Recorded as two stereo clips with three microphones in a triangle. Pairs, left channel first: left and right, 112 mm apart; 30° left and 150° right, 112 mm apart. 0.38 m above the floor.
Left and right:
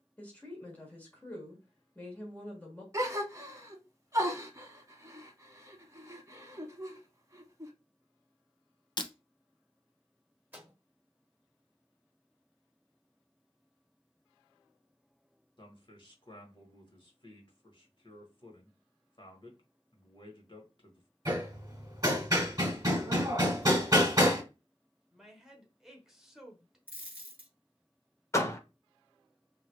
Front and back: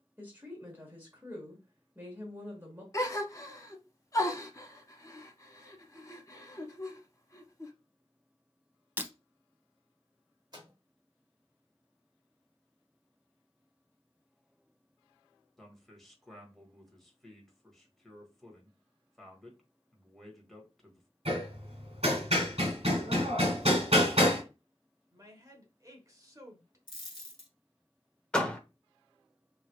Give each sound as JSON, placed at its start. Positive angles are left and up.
{"t": 0.2, "sound": "a woman speaking", "azimuth_deg": 155, "distance_m": 1.5}
{"t": 2.9, "sound": "a gasp", "azimuth_deg": -30, "distance_m": 0.7}
{"t": 9.0, "sound": "breaking glass", "azimuth_deg": 140, "distance_m": 0.5}
{"t": 10.5, "sound": "a microwave", "azimuth_deg": -155, "distance_m": 1.3}
{"t": 15.6, "sound": "a man speaking", "azimuth_deg": 115, "distance_m": 1.3}
{"t": 21.2, "sound": "hammering", "azimuth_deg": -150, "distance_m": 1.5}
{"t": 25.1, "sound": "a woman speaking", "azimuth_deg": -170, "distance_m": 1.1}
{"t": 26.9, "sound": "a dropped coin", "azimuth_deg": -15, "distance_m": 1.0}
{"t": 28.3, "sound": "a door slam", "azimuth_deg": 100, "distance_m": 0.6}